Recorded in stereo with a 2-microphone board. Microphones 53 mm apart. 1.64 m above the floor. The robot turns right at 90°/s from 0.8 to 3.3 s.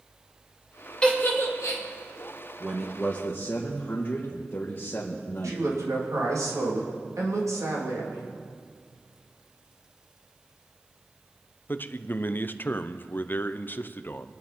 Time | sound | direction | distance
1.0 | a giggle | 15° left (ahead or behind) | 1.7 m
2.6 | a man speaking | 25° right | 1.6 m
5.4 | a man speaking | 80° right | 3.5 m
11.7 | a man speaking | 40° left (ahead or behind) | 0.6 m